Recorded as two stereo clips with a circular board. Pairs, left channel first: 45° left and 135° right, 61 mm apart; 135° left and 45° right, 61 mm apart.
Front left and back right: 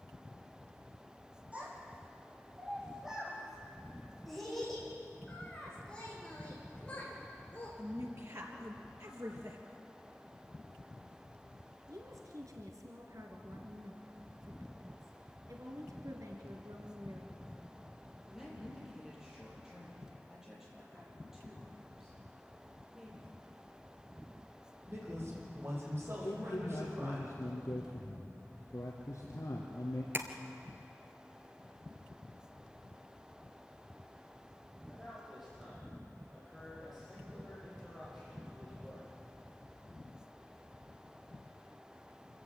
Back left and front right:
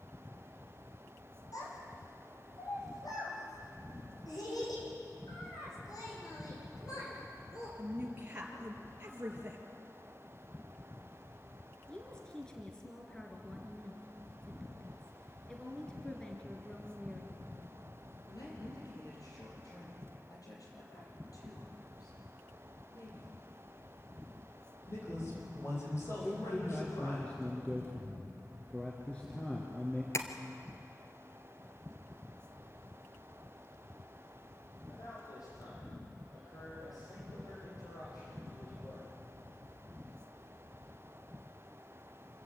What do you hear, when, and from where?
1.5 s a child speaking: 155° left, 9 m; by 7.7 s 110° left, 10.5 m
7.8 s a woman speaking: 105° right, 3.5 m
11.9 s a woman speaking: 150° right, 3 m
18.3 s a woman speaking: 145° left, 7.5 m
24.9 s a man speaking: 175° left, 8.5 m
26.2 s a man speaking: 65° left, 2.5 m
30.1 s tapping: 175° left, 1.5 m
34.9 s a man speaking: 140° left, 7 m